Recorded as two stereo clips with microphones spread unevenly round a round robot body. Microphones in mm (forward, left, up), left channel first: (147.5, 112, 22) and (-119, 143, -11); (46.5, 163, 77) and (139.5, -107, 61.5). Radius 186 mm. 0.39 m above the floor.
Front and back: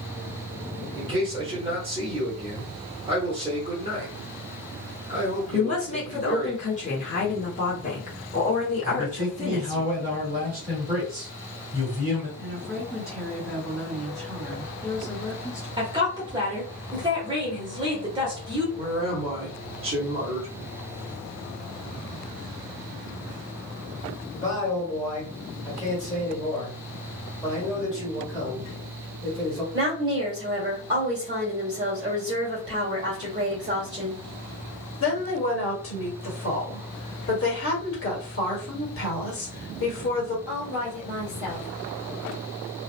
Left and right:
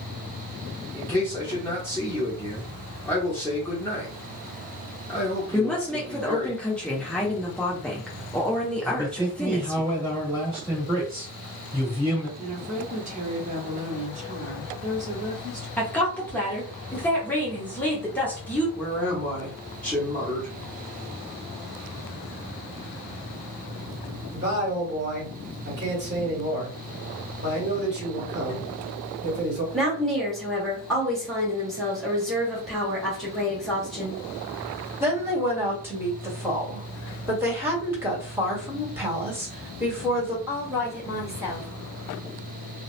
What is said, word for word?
In case I should not see you again, I will say good night. I hope you, you must make for the open country and hide in the fog bank, or, or in the arch with Phineas. How at our last embrace, you vehement. In a fragmentary Babylonian tower, there is a reference to... I've got the platter. If that rain has laid the dust beaut... Where am I? Jim muttered. Goodbye, old boy. I can't say any more. I know that you will come. If it is okay. Mountaineers, however, always find in themselves a reserve of power after great exhaustion. Then they went out to meet the foe, but they hadn't got far from the palace before the... I'll write it myself.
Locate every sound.
0.9 s a man speaking: 170° right, 0.9 m
5.5 s a woman speaking: 20° left, 0.8 m
8.8 s a man speaking: 135° right, 1.4 m
12.4 s a woman speaking: 85° right, 1.0 m
15.8 s a woman speaking: 165° right, 0.9 m
18.8 s a woman speaking: 165° right, 0.8 m
24.3 s a man speaking: 85° right, 1.4 m
29.7 s a woman speaking: 155° right, 1.4 m
35.0 s a woman speaking: 5° left, 1.5 m
40.5 s a woman speaking: straight ahead, 1.5 m